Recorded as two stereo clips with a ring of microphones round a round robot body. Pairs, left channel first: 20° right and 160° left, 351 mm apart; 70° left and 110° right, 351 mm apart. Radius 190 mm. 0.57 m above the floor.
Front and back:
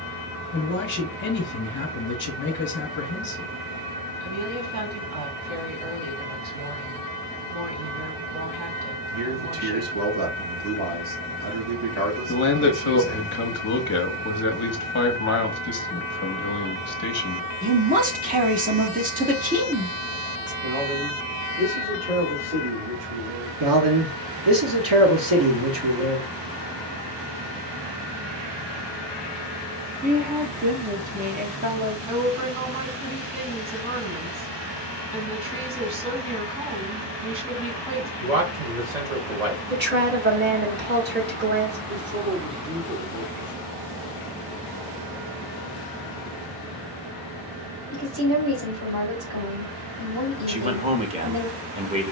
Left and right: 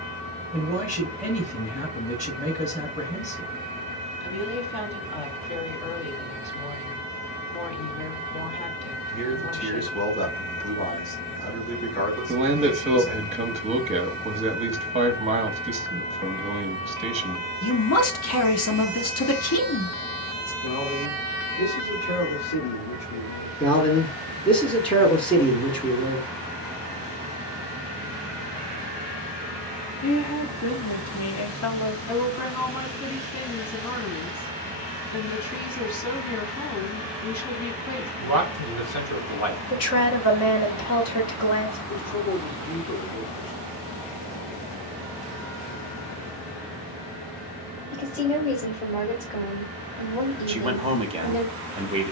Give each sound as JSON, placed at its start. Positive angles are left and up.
{"t": 0.5, "sound": "a man speaking", "azimuth_deg": 10, "distance_m": 1.4}
{"t": 4.2, "sound": "a woman speaking", "azimuth_deg": 135, "distance_m": 1.7}
{"t": 9.1, "sound": "a man speaking", "azimuth_deg": 125, "distance_m": 3.0}
{"t": 12.3, "sound": "a man speaking", "azimuth_deg": -55, "distance_m": 0.7}
{"t": 17.6, "sound": "a man speaking", "azimuth_deg": 95, "distance_m": 1.1}
{"t": 20.6, "sound": "a man speaking", "azimuth_deg": 110, "distance_m": 2.0}
{"t": 23.6, "sound": "a man speaking", "azimuth_deg": 145, "distance_m": 1.9}
{"t": 30.0, "sound": "a woman speaking", "azimuth_deg": 100, "distance_m": 1.1}
{"t": 32.1, "sound": "a woman speaking", "azimuth_deg": 105, "distance_m": 3.0}
{"t": 38.2, "sound": "a man speaking", "azimuth_deg": 105, "distance_m": 3.0}
{"t": 39.7, "sound": "a woman speaking", "azimuth_deg": 100, "distance_m": 1.9}
{"t": 41.9, "sound": "a man speaking", "azimuth_deg": 115, "distance_m": 2.5}
{"t": 47.9, "sound": "a woman speaking", "azimuth_deg": 115, "distance_m": 2.5}
{"t": 50.5, "sound": "a man speaking", "azimuth_deg": -160, "distance_m": 1.1}